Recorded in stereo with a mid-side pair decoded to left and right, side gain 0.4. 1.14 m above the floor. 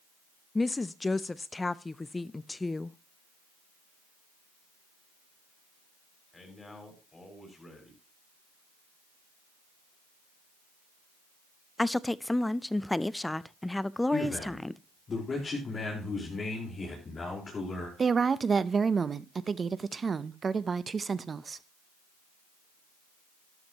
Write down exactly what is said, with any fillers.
Missus Joseph's taffy was eaten too. And now all was ready. I shall take some lunch and plenty of shot, and have a glorious then, time. The wretched man whose name he had now to learn. They arrived that very moment at the gate of the town, guarded by two sentinels.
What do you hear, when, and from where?
0.6 s a woman speaking: 25° left, 0.5 m
6.3 s a man speaking: 30° left, 6 m
11.8 s a woman speaking: 15° left, 0.6 m
14.1 s a man speaking: 45° left, 4.5 m
18.0 s a woman speaking: 40° right, 0.8 m